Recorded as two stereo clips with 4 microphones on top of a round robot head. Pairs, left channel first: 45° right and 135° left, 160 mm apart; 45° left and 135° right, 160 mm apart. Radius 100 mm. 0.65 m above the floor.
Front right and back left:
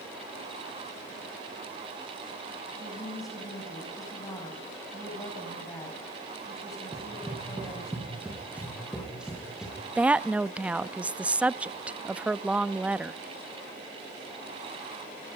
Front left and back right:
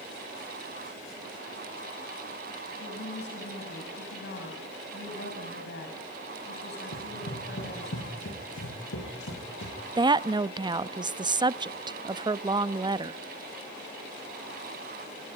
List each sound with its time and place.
2.8 s a woman speaking: 25° left, 5.5 m
6.9 s running footsteps: 60° left, 6.5 m; by 9.8 s 50° left, 9.5 m
10.0 s a woman speaking: 150° right, 0.6 m